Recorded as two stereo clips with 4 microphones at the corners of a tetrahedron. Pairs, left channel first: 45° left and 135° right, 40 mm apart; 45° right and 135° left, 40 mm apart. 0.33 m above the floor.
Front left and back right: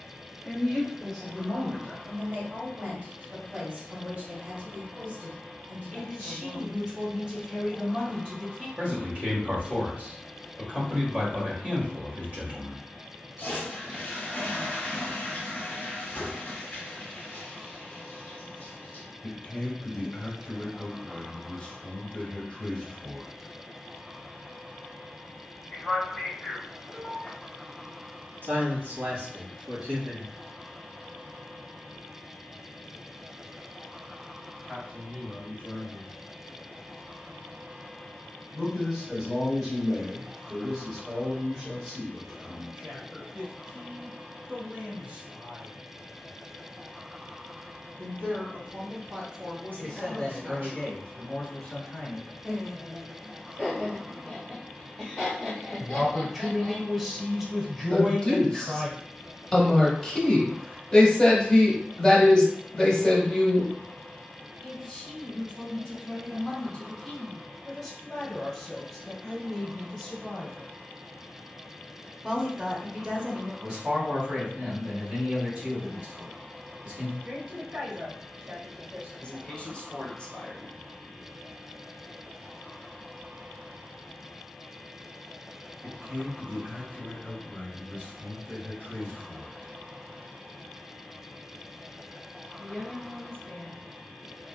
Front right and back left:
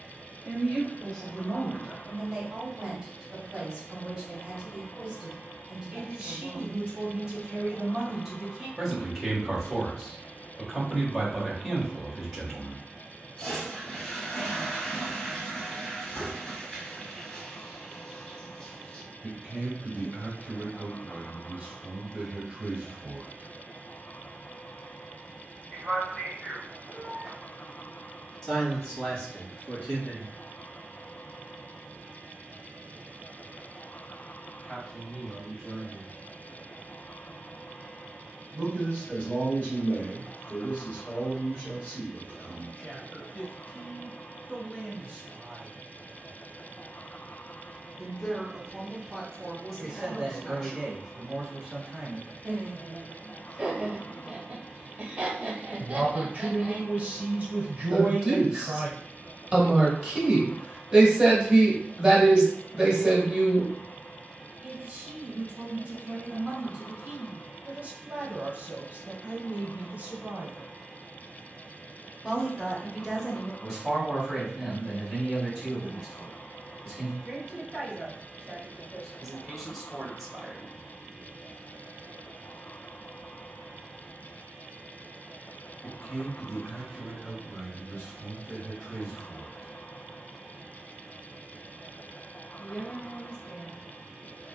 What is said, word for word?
And the impulse of the moment. And then they all went to the place from which they had to be hoisted into It is the she room. who told me to carry the money to the king. Presently came Carthoris, accompanied by but a handful of his gentlemen. It came to the accurate outline of the stone they had traced for it. Silence lasted for two minutes. Captain Nemo joined in. Look at us as long as you may, for this is all you shall see of them. Chapter fifteen, The Landslide. And there, upon the platform, was They the said that very statue. day. The Moors were so kind. The opportunity was seized with The joy and deuce. triumph. A marquis. They said he, that is, they said you. It is she who told me to carry the money to the king. Let us flatter ourselves that I may be the survivor. Well, he thought if he doesn't even. I was far more afraid of him than of any other two of the Mistral. His con- Drink to the Kaiser, shouted the first. His impatient sport inspired me. It came to the accurate outline of the stone they had traced for it. The other man was there.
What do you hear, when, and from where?
0.5 s a woman speaking: 160° left, 1.1 m; by 1.9 s 60° right, 1.1 m
2.0 s a woman speaking: 150° right, 1.3 m
5.9 s a man speaking: 165° right, 1.3 m
8.8 s a man speaking: 120° right, 1.2 m
13.4 s a toilet flushing: 20° left, 1.1 m
19.2 s a man speaking: 105° left, 0.9 m
25.7 s a man speaking: 20° right, 1.7 m
28.4 s a man speaking: 110° right, 2.0 m
34.6 s a man speaking: 115° right, 1.2 m
38.5 s a man speaking: 55° right, 1.8 m
42.8 s a man speaking: 90° right, 1.1 m
48.0 s a woman speaking: 115° right, 1.6 m
49.8 s a man speaking: 70° left, 0.9 m
52.4 s laughter: 170° left, 1.2 m
55.8 s a man speaking: 135° left, 1.0 m
57.9 s a woman speaking: 85° left, 0.9 m
64.6 s a man speaking: 105° left, 1.2 m
67.6 s a woman speaking: 145° left, 1.1 m
72.2 s a woman speaking: 110° right, 0.8 m
73.6 s a man speaking: 95° right, 1.3 m
77.2 s a woman speaking: 120° right, 1.1 m
79.2 s a man speaking: 35° left, 0.9 m
85.8 s a man speaking: 135° right, 1.7 m
92.6 s a woman speaking: 5° left, 1.5 m